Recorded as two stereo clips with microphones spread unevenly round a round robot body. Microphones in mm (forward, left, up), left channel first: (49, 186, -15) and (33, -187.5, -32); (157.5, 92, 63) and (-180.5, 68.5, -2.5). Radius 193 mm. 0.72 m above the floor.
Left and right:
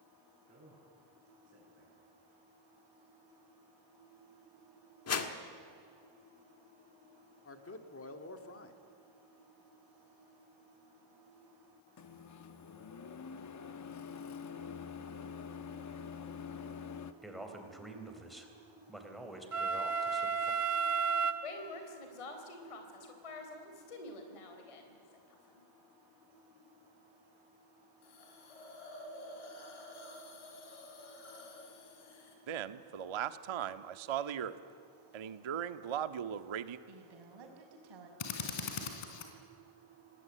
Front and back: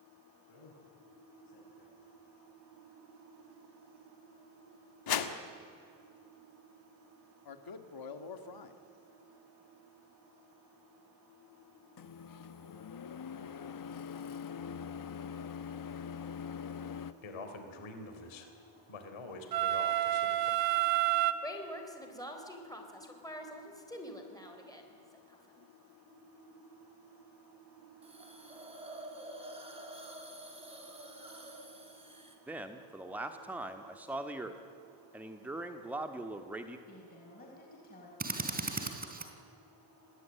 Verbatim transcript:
Are good broiled or fried. He had often dreamed of this, but had always put it off to some fun. Brain work's an exhausting process, requires a little stimulant now and again, said Puffin. Then, for the last time, I saw the Earth, an enduring globule of radiation.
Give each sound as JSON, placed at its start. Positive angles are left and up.
{"t": 0.5, "sound": "a man speaking", "azimuth_deg": -30, "distance_m": 7.5}
{"t": 5.1, "sound": "a whoosh", "azimuth_deg": 35, "distance_m": 1.7}
{"t": 7.5, "sound": "a man speaking", "azimuth_deg": 30, "distance_m": 2.0}
{"t": 12.0, "sound": "a microwave", "azimuth_deg": 40, "distance_m": 1.0}
{"t": 17.2, "sound": "a man speaking", "azimuth_deg": -5, "distance_m": 4.0}
{"t": 19.5, "sound": "a flute", "azimuth_deg": -150, "distance_m": 1.1}
{"t": 21.4, "sound": "a woman speaking", "azimuth_deg": 85, "distance_m": 4.0}
{"t": 28.0, "sound": "a hiss", "azimuth_deg": 110, "distance_m": 4.0}
{"t": 32.5, "sound": "a man speaking", "azimuth_deg": -95, "distance_m": 1.2}
{"t": 36.9, "sound": "a woman speaking", "azimuth_deg": -65, "distance_m": 5.5}
{"t": 38.2, "sound": "a drill", "azimuth_deg": 115, "distance_m": 3.0}